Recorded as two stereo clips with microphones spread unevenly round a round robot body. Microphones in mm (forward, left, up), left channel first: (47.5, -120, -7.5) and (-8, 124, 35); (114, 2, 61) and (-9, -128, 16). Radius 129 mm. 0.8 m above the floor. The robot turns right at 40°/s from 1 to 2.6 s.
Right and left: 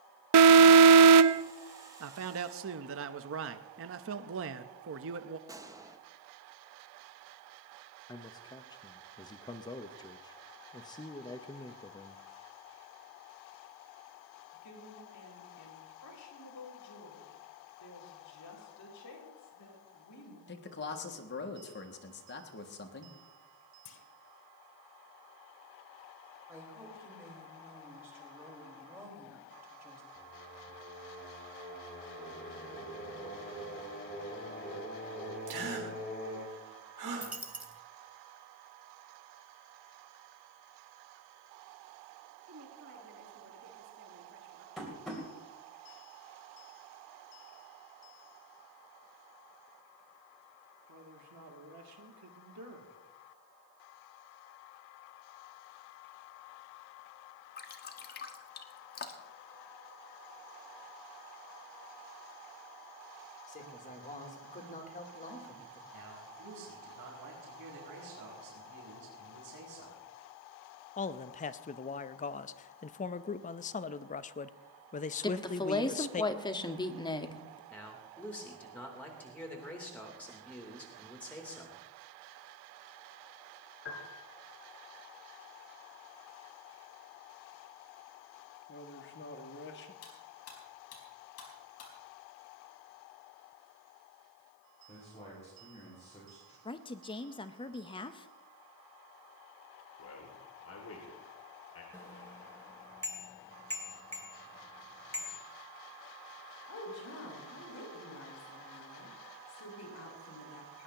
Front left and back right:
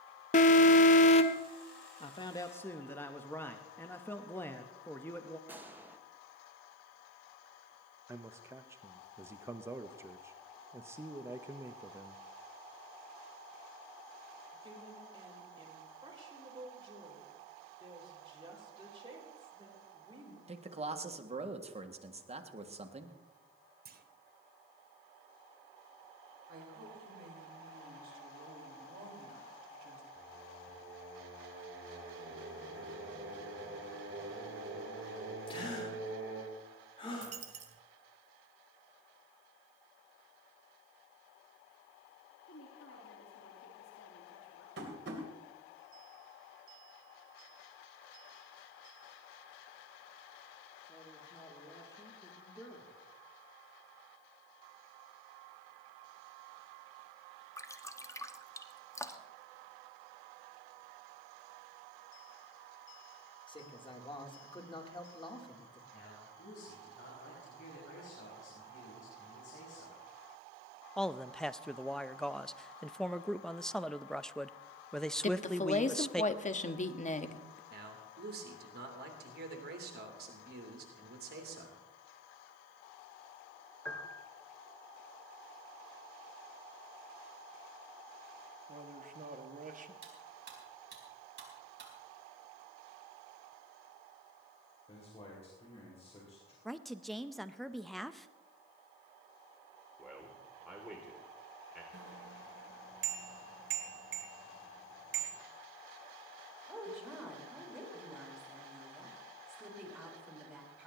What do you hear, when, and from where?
0.3 s an alarm: 105° left, 0.6 m; by 1.4 s 120° left, 0.6 m
2.0 s a man speaking: 115° left, 0.7 m; by 5.4 s 135° left, 0.7 m
5.5 s a gunshot: 175° right, 1.1 m
8.1 s a man speaking: 110° right, 0.7 m
14.5 s a woman speaking: 75° right, 4.5 m
20.5 s a man speaking: 100° right, 1.6 m
23.9 s a clunk: 95° right, 1.2 m
26.5 s a woman speaking: 175° right, 4 m
30.1 s singing: 135° right, 3.5 m
35.5 s a gasp: 120° left, 3.5 m
37.2 s a dropped coin: 165° left, 0.6 m
42.5 s a woman speaking: 60° left, 10 m
44.8 s tapping: 165° right, 3 m
50.9 s a man speaking: 130° left, 2 m
57.6 s dripping: 35° right, 1.4 m
63.5 s a man speaking: 20° right, 2.5 m
65.9 s a man speaking: 90° left, 5 m
71.0 s a man speaking: 60° right, 0.5 m
75.2 s a woman speaking: 5° right, 1.2 m
77.7 s a man speaking: 160° right, 2.5 m
83.8 s a piano: 30° right, 3 m
88.7 s a man speaking: 110° right, 1.6 m
90.0 s cutlery clinking: 115° right, 4 m
94.9 s a man speaking: 15° right, 4.5 m
96.7 s a woman speaking: 70° right, 0.6 m
100.0 s a man speaking: 50° right, 2.5 m
101.9 s a bicycle bell: 160° right, 2.5 m
106.7 s a woman speaking: 50° right, 6 m